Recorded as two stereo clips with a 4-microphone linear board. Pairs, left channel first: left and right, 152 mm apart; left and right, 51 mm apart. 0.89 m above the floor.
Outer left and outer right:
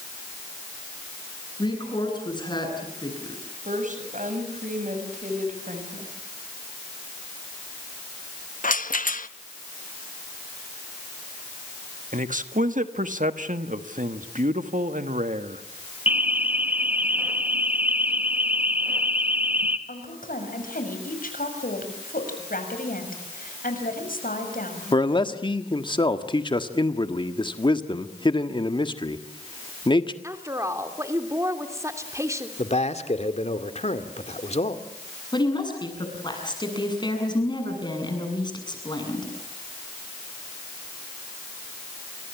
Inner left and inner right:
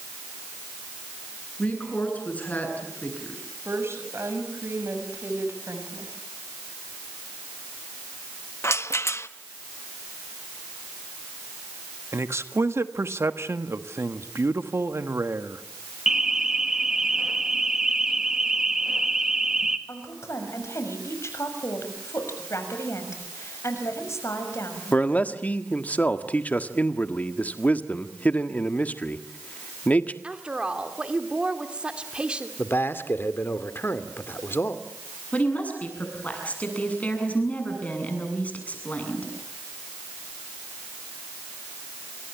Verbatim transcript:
Recourse was had to figures. First unpremeditated sentence. An exquisite perception of things beautiful and rare. Uncle Clem and Henny each caught hold of the foot of Raggedy Ann, and let him slide down. For unless he himself teach us inwardly this wisdom hidden in a mystery, nature... After all, what you bore with such patience... The basket had been overturned, but that was all. But he must be perplexed if the affair has never been in the least explained.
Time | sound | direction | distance
1.6 | a woman speaking | 30° left (ahead or behind) | 9.5 m
3.6 | a woman speaking | 55° right (ahead or behind) | 6.5 m
8.6 | a rattle | 65° left (ahead or behind) | 1.0 m
12.1 | a man speaking | 60° right (ahead or behind) | 1.6 m
16.1 | an alarm | 10° right (ahead or behind) | 1.9 m
19.9 | a woman speaking | 70° left (ahead or behind) | 6.5 m
24.9 | a man speaking | 30° left (ahead or behind) | 1.5 m
30.2 | a woman speaking | 20° right (ahead or behind) | 2.5 m
32.6 | a man speaking | 45° left (ahead or behind) | 2 m
35.3 | a woman speaking | 30° left (ahead or behind) | 7.5 m